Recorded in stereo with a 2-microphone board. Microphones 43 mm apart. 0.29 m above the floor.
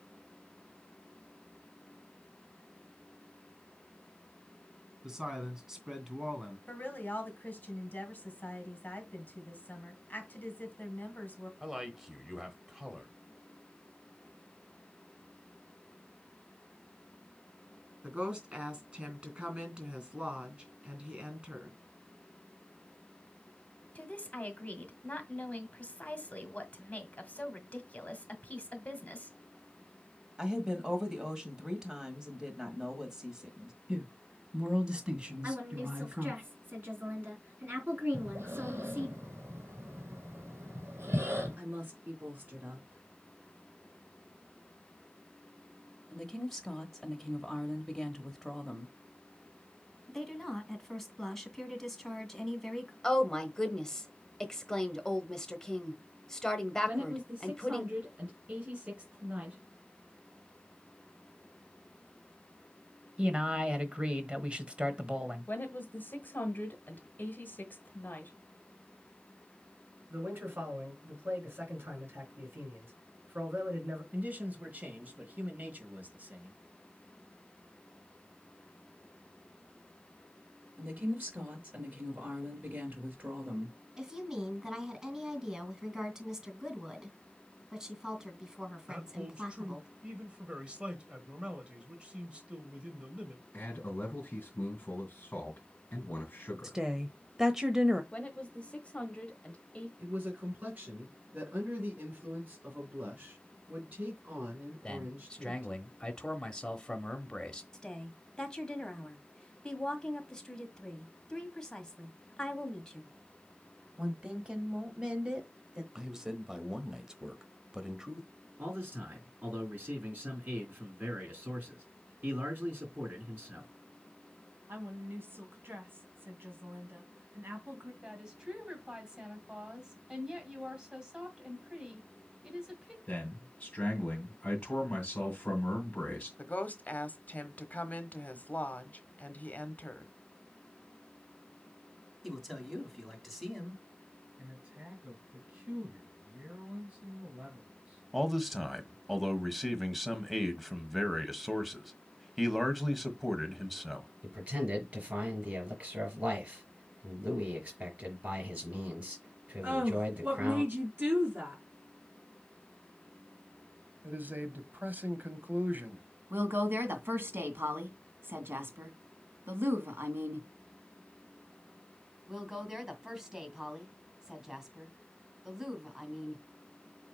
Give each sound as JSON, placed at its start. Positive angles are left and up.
{"t": 5.0, "sound": "a man speaking", "side_deg": -10, "distance_m": 2.5}
{"t": 6.7, "sound": "a woman speaking", "side_deg": 40, "distance_m": 2.5}
{"t": 11.6, "sound": "a man speaking", "side_deg": -10, "distance_m": 1.6}
{"t": 18.0, "sound": "a woman speaking", "side_deg": -25, "distance_m": 3.0}
{"t": 23.9, "sound": "a woman speaking", "side_deg": 35, "distance_m": 1.9}
{"t": 30.4, "sound": "a woman speaking", "side_deg": -15, "distance_m": 1.9}
{"t": 33.9, "sound": "a man speaking", "side_deg": -20, "distance_m": 1.6}
{"t": 35.4, "sound": "a woman speaking", "side_deg": -50, "distance_m": 3.5}
{"t": 38.1, "sound": "breathing", "side_deg": -90, "distance_m": 2.0}
{"t": 41.6, "sound": "a woman speaking", "side_deg": -45, "distance_m": 3.5}
{"t": 46.1, "sound": "a woman speaking", "side_deg": 5, "distance_m": 0.9}
{"t": 50.1, "sound": "a woman speaking", "side_deg": 10, "distance_m": 1.9}
{"t": 53.0, "sound": "a woman speaking", "side_deg": 15, "distance_m": 1.1}
{"t": 56.9, "sound": "a woman speaking", "side_deg": -30, "distance_m": 2.5}
{"t": 63.2, "sound": "a man speaking", "side_deg": -25, "distance_m": 1.3}
{"t": 65.5, "sound": "a woman speaking", "side_deg": 45, "distance_m": 1.5}
{"t": 70.1, "sound": "a man speaking", "side_deg": -55, "distance_m": 4.0}
{"t": 74.1, "sound": "a man speaking", "side_deg": -35, "distance_m": 1.8}
{"t": 80.8, "sound": "a woman speaking", "side_deg": -45, "distance_m": 4.0}
{"t": 84.0, "sound": "a woman speaking", "side_deg": -10, "distance_m": 2.5}
{"t": 88.9, "sound": "a man speaking", "side_deg": -25, "distance_m": 1.6}
{"t": 93.5, "sound": "a man speaking", "side_deg": 45, "distance_m": 2.5}
{"t": 96.6, "sound": "a woman speaking", "side_deg": -10, "distance_m": 0.9}
{"t": 98.1, "sound": "a woman speaking", "side_deg": 30, "distance_m": 1.2}
{"t": 100.0, "sound": "a man speaking", "side_deg": -35, "distance_m": 3.0}
{"t": 104.8, "sound": "a man speaking", "side_deg": 20, "distance_m": 0.9}
{"t": 107.7, "sound": "a woman speaking", "side_deg": 15, "distance_m": 1.7}
{"t": 114.0, "sound": "a woman speaking", "side_deg": -20, "distance_m": 1.7}
{"t": 116.0, "sound": "a man speaking", "side_deg": -10, "distance_m": 1.0}
{"t": 118.6, "sound": "a man speaking", "side_deg": -45, "distance_m": 3.5}
{"t": 124.7, "sound": "a woman speaking", "side_deg": -60, "distance_m": 2.5}
{"t": 128.0, "sound": "a woman speaking", "side_deg": -20, "distance_m": 2.0}
{"t": 133.1, "sound": "a man speaking", "side_deg": 30, "distance_m": 2.5}
{"t": 136.4, "sound": "a woman speaking", "side_deg": 40, "distance_m": 1.1}
{"t": 142.2, "sound": "a man speaking", "side_deg": 5, "distance_m": 2.5}
{"t": 144.4, "sound": "a man speaking", "side_deg": -35, "distance_m": 4.5}
{"t": 148.1, "sound": "a man speaking", "side_deg": 0, "distance_m": 1.3}
{"t": 154.2, "sound": "a man speaking", "side_deg": -35, "distance_m": 4.5}
{"t": 159.6, "sound": "a woman speaking", "side_deg": -50, "distance_m": 3.5}
{"t": 164.0, "sound": "a man speaking", "side_deg": -45, "distance_m": 1.2}
{"t": 166.3, "sound": "a woman speaking", "side_deg": -60, "distance_m": 2.0}
{"t": 172.3, "sound": "a woman speaking", "side_deg": -15, "distance_m": 2.0}